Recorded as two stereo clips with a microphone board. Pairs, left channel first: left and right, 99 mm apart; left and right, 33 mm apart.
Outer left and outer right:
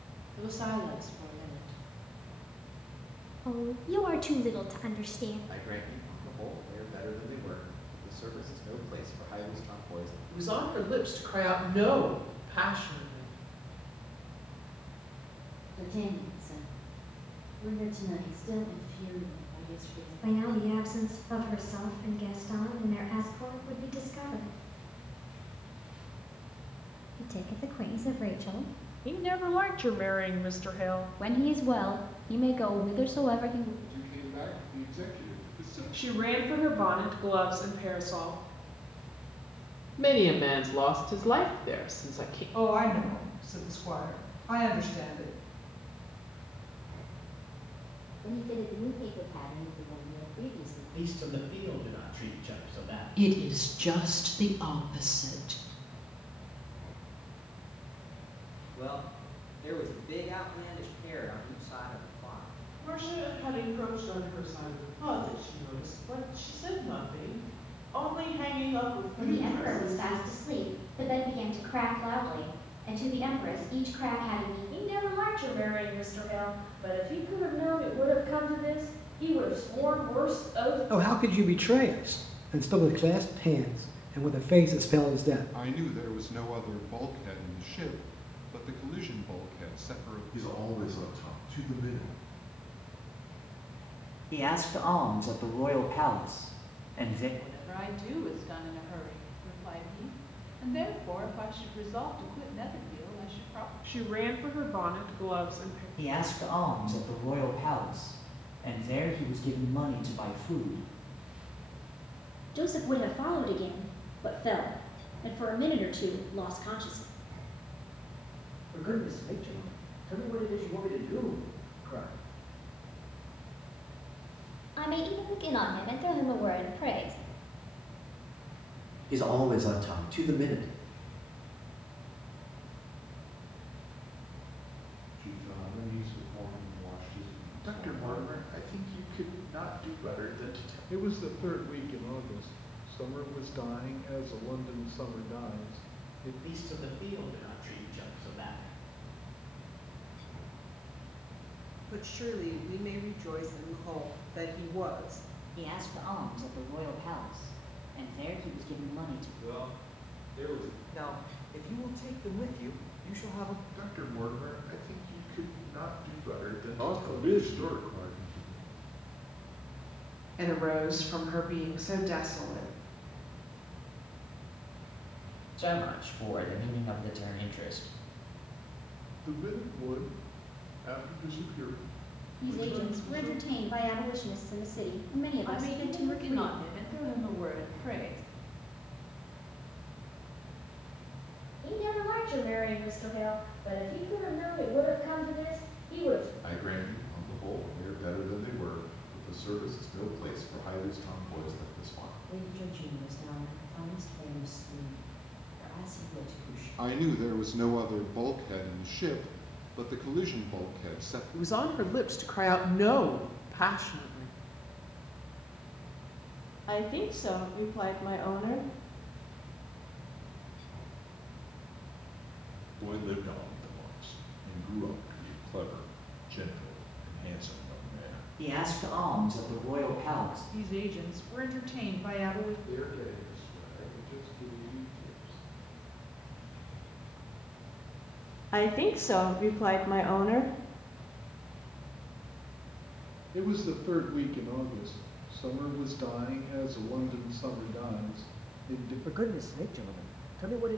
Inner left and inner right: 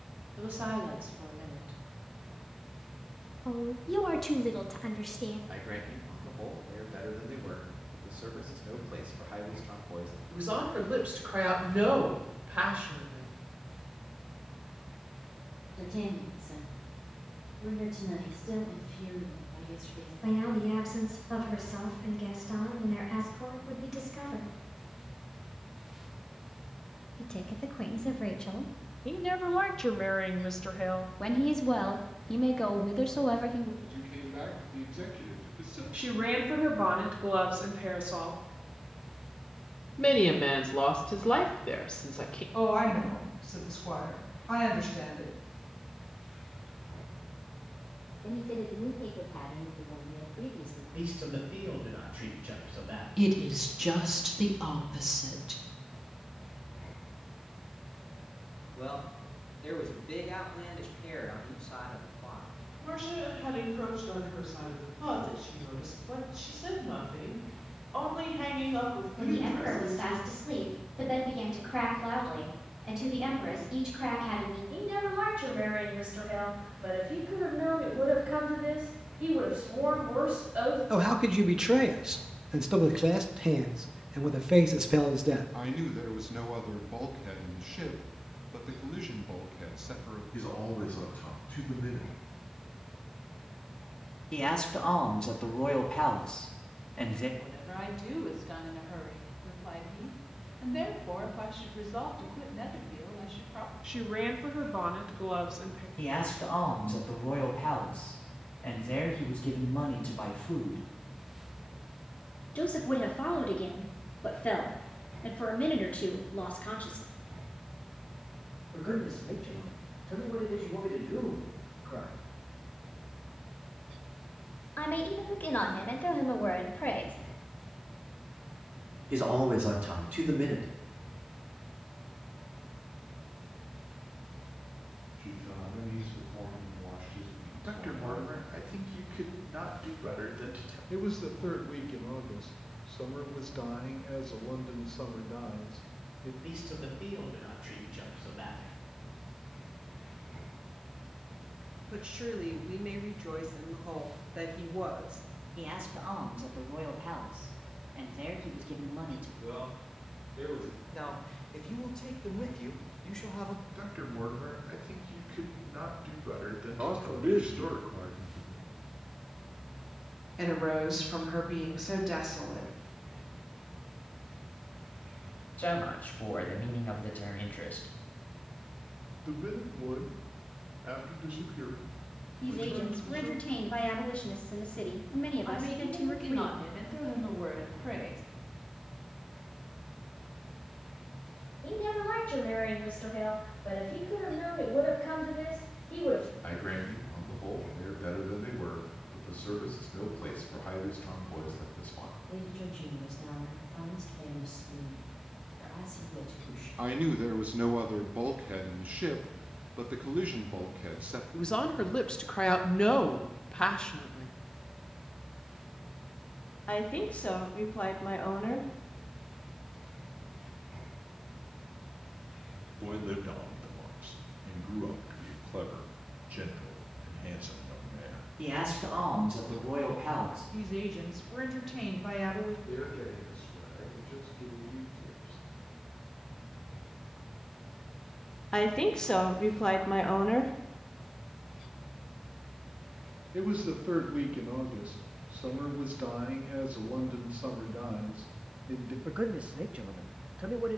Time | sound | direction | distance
0.4 | a woman speaking | 65° right (ahead or behind) | 1.7 m
3.5 | a woman speaking | 5° left (ahead or behind) | 0.7 m
5.5 | a man speaking | 50° right (ahead or behind) | 1.5 m
10.3 | a woman speaking | 60° right (ahead or behind) | 1.7 m
15.8 | a woman speaking | 20° right (ahead or behind) | 1.8 m
20.2 | a woman speaking | 10° right (ahead or behind) | 2.5 m
27.2 | a woman speaking | 25° left (ahead or behind) | 0.9 m
29.1 | a woman speaking | 10° left (ahead or behind) | 0.6 m
31.2 | a woman speaking | 15° left (ahead or behind) | 0.8 m
33.8 | a man speaking | 40° right (ahead or behind) | 1.6 m
35.9 | a woman speaking | 45° right (ahead or behind) | 1.4 m
40.0 | a woman speaking | 35° left (ahead or behind) | 0.6 m
42.5 | a woman speaking | 5° left (ahead or behind) | 3.5 m
48.2 | a woman speaking | 70° left (ahead or behind) | 2.5 m
50.9 | a man speaking | 70° right (ahead or behind) | 3 m
53.2 | a woman speaking | 10° right (ahead or behind) | 1.2 m
58.8 | a man speaking | 25° left (ahead or behind) | 1.6 m
62.8 | a woman speaking | 20° right (ahead or behind) | 3 m
69.2 | a woman speaking | 15° right (ahead or behind) | 3 m
74.7 | a woman speaking | 75° right (ahead or behind) | 4 m
80.9 | a man speaking | 20° right (ahead or behind) | 0.7 m
85.5 | a man speaking | 10° right (ahead or behind) | 0.9 m
90.3 | a man speaking | 55° left (ahead or behind) | 3.5 m
94.3 | a man speaking | 25° left (ahead or behind) | 1.1 m
97.4 | a woman speaking | 10° right (ahead or behind) | 1.6 m
103.8 | a woman speaking | 20° right (ahead or behind) | 0.8 m
106.0 | a man speaking | 45° left (ahead or behind) | 3.5 m
112.5 | a woman speaking | 45° left (ahead or behind) | 1.1 m
118.7 | a man speaking | 5° left (ahead or behind) | 3 m
124.8 | a woman speaking | 65° left (ahead or behind) | 1.1 m
129.1 | a man speaking | 60° right (ahead or behind) | 1.5 m
135.2 | a man speaking | 80° right | 4 m
137.6 | a man speaking | 55° right (ahead or behind) | 1.3 m
140.9 | a man speaking | 15° left (ahead or behind) | 0.8 m
146.4 | a man speaking | 35° right (ahead or behind) | 3 m
151.9 | a woman speaking | 30° right (ahead or behind) | 1.0 m
155.6 | a man speaking | 50° right (ahead or behind) | 1.2 m
159.4 | a man speaking | 60° right (ahead or behind) | 1.9 m
160.9 | a man speaking | 20° left (ahead or behind) | 1.0 m
163.8 | a man speaking | 45° right (ahead or behind) | 2 m
166.8 | a man speaking | 60° right (ahead or behind) | 1.2 m
170.4 | a woman speaking | 15° right (ahead or behind) | 1.7 m
175.6 | a man speaking | 60° left (ahead or behind) | 1.4 m
179.2 | a man speaking | 45° right (ahead or behind) | 1.4 m
182.4 | a woman speaking | 40° left (ahead or behind) | 1.3 m
185.4 | a woman speaking | 10° right (ahead or behind) | 1.7 m
191.6 | a woman speaking | 60° left (ahead or behind) | 2.0 m
196.4 | a man speaking | 55° left (ahead or behind) | 2.5 m
202.3 | a woman speaking | 5° left (ahead or behind) | 3 m
206.8 | a man speaking | 45° right (ahead or behind) | 0.7 m
211.3 | a woman speaking | 30° left (ahead or behind) | 0.5 m
216.7 | a woman speaking | 45° left (ahead or behind) | 0.8 m
222.8 | a man speaking | 55° right (ahead or behind) | 1.1 m
228.4 | a man speaking | 50° right (ahead or behind) | 1.4 m
230.5 | a woman speaking | 5° right (ahead or behind) | 1.6 m
232.7 | a man speaking | 65° left (ahead or behind) | 2 m
238.5 | a woman speaking | 25° left (ahead or behind) | 0.6 m
243.3 | a man speaking | 50° right (ahead or behind) | 1.1 m
249.1 | a man speaking | 35° right (ahead or behind) | 0.5 m